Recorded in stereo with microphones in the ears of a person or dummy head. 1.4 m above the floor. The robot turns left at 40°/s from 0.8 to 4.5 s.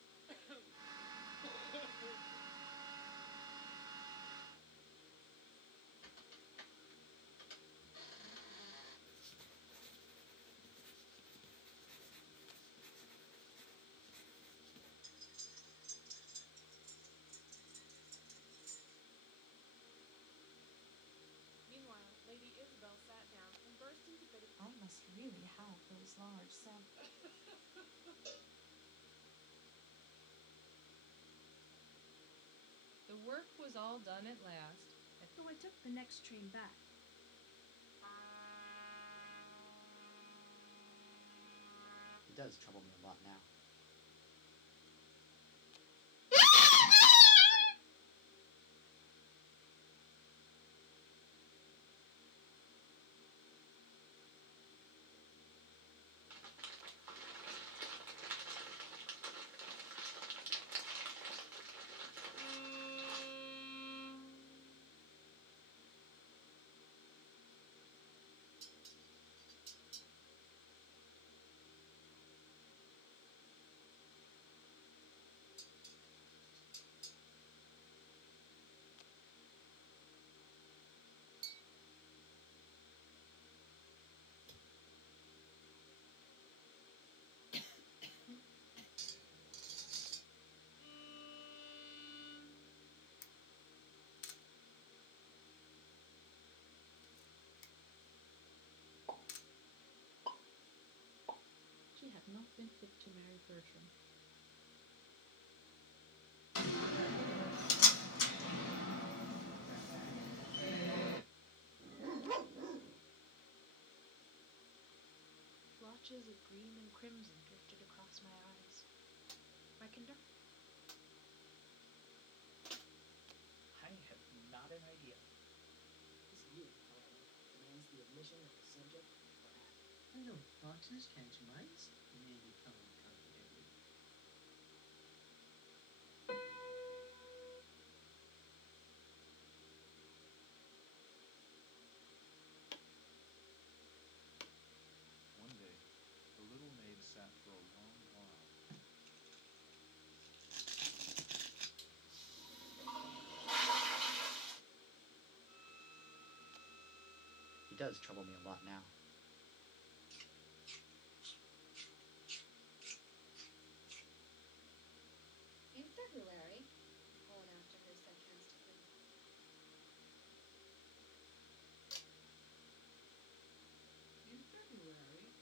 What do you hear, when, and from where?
0.3 s a cough: 5° right (ahead or behind), 0.9 m; by 2.5 s 60° left (ahead or behind), 0.9 m
6.0 s a squeak: 45° left (ahead or behind), 1.6 m
9.1 s writing: 5° left (ahead or behind), 0.6 m
15.0 s cutlery clinking: 25° right (ahead or behind), 2.5 m
16.6 s cutlery clinking: 20° right (ahead or behind), 2.5 m
21.7 s a woman speaking: 10° right (ahead or behind), 0.8 m
24.6 s a woman speaking: 15° right (ahead or behind), 0.7 m
26.9 s a giggle: 35° right (ahead or behind), 1.2 m
28.2 s a cowbell: 15° right (ahead or behind), 1.7 m
33.1 s a woman speaking: 50° right (ahead or behind), 0.7 m
35.4 s a woman speaking: 55° left (ahead or behind), 0.5 m
38.0 s a trumpet: 60° left (ahead or behind), 1.4 m
42.3 s a man speaking: 20° left (ahead or behind), 0.6 m
46.3 s a scream: 40° left (ahead or behind), 0.5 m
56.3 s a rattle: 10° right (ahead or behind), 1.3 m
62.4 s a violin: 5° left (ahead or behind), 1.2 m
68.6 s dishes clattering: 30° right (ahead or behind), 2.5 m
75.6 s dishes clattering: 15° left (ahead or behind), 3 m
81.4 s a bell: 30° right (ahead or behind), 0.6 m
84.5 s a thud: 5° right (ahead or behind), 2.5 m
87.5 s a cough: 75° left (ahead or behind), 1.7 m
89.0 s a clink: 35° right (ahead or behind), 0.7 m
90.8 s a violin: 60° left (ahead or behind), 0.8 m
93.2 s a camera shutter: 65° left (ahead or behind), 0.6 m
99.1 s a pop: centre (ahead or behind), 2 m
102.0 s a woman speaking: 40° right (ahead or behind), 0.7 m
106.5 s a door slam: 75° left (ahead or behind), 1.1 m
111.8 s a dog barking: 25° right (ahead or behind), 2 m
115.8 s a woman speaking: 5° right (ahead or behind), 0.8 m
119.3 s a drawer: 5° left (ahead or behind), 1.6 m
123.7 s a man speaking: 25° right (ahead or behind), 1.5 m
126.3 s a man speaking: 15° left (ahead or behind), 2.0 m
130.1 s a man speaking: 20° left (ahead or behind), 2.5 m
136.3 s a piano: 55° left (ahead or behind), 0.7 m
142.7 s chopping: 60° left (ahead or behind), 0.6 m
145.3 s a man speaking: 10° left (ahead or behind), 0.8 m
148.7 s tape being pulled: 40° right (ahead or behind), 0.6 m
151.8 s a toilet flushing: 5° left (ahead or behind), 2.5 m
155.4 s a violin: 25° left (ahead or behind), 1.8 m
157.7 s a man speaking: 5° right (ahead or behind), 0.6 m
160.1 s chewing: 5° left (ahead or behind), 1.7 m
165.7 s a woman speaking: 5° left (ahead or behind), 2.5 m
171.9 s a camera shutter: 20° left (ahead or behind), 0.9 m
174.2 s a woman speaking: 60° left (ahead or behind), 1.2 m